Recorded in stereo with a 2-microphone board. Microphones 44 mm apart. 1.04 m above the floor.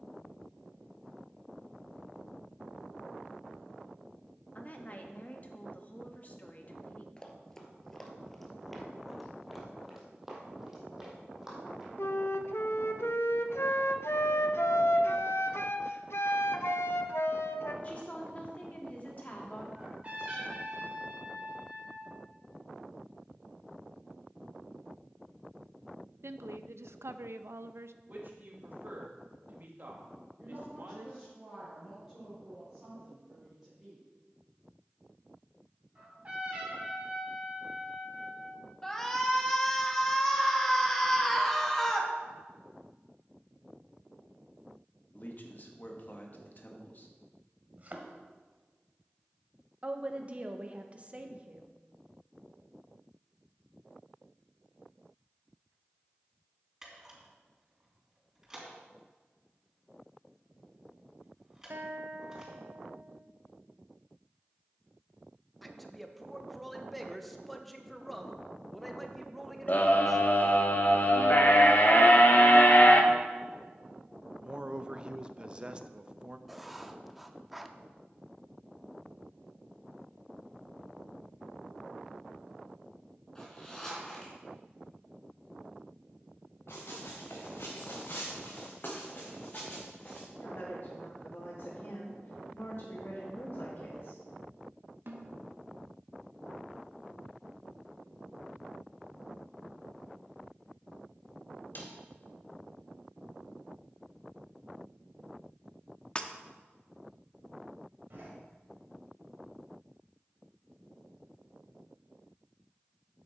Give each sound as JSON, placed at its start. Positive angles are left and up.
{"t": 4.5, "sound": "a woman speaking", "side_deg": 40, "distance_m": 1.2}
{"t": 7.2, "sound": "running footsteps", "side_deg": 20, "distance_m": 1.2}
{"t": 12.0, "sound": "a flute", "side_deg": 75, "distance_m": 0.6}
{"t": 17.8, "sound": "a woman speaking", "side_deg": 35, "distance_m": 2.0}
{"t": 19.8, "sound": "a trumpet", "side_deg": -30, "distance_m": 3.5}
{"t": 26.2, "sound": "a woman speaking", "side_deg": -80, "distance_m": 0.5}
{"t": 28.1, "sound": "a man speaking", "side_deg": -50, "distance_m": 1.9}
{"t": 30.4, "sound": "a woman speaking", "side_deg": -10, "distance_m": 4.5}
{"t": 36.0, "sound": "a trumpet", "side_deg": -30, "distance_m": 5.0}
{"t": 38.8, "sound": "a shout", "side_deg": 10, "distance_m": 1.7}
{"t": 45.1, "sound": "a man speaking", "side_deg": 45, "distance_m": 1.4}
{"t": 47.8, "sound": "a thud", "side_deg": -40, "distance_m": 1.5}
{"t": 49.8, "sound": "a woman speaking", "side_deg": -30, "distance_m": 0.9}
{"t": 56.8, "sound": "a camera shutter", "side_deg": -10, "distance_m": 3.0}
{"t": 61.7, "sound": "a guitar", "side_deg": -65, "distance_m": 1.1}
{"t": 65.6, "sound": "a man speaking", "side_deg": 0, "distance_m": 0.8}
{"t": 69.7, "sound": "a scream", "side_deg": 45, "distance_m": 1.0}
{"t": 74.4, "sound": "a man speaking", "side_deg": -25, "distance_m": 0.6}
{"t": 76.5, "sound": "writing", "side_deg": 0, "distance_m": 0.5}
{"t": 83.3, "sound": "a zipper", "side_deg": 15, "distance_m": 3.0}
{"t": 86.7, "sound": "running footsteps", "side_deg": 75, "distance_m": 4.0}
{"t": 90.4, "sound": "a woman speaking", "side_deg": 65, "distance_m": 1.7}
{"t": 95.1, "sound": "a snare drum", "side_deg": -60, "distance_m": 1.4}
{"t": 101.8, "sound": "a snare drum", "side_deg": 50, "distance_m": 2.0}
{"t": 106.2, "sound": "breaking glass", "side_deg": 25, "distance_m": 0.6}
{"t": 108.1, "sound": "a door slam", "side_deg": -55, "distance_m": 3.5}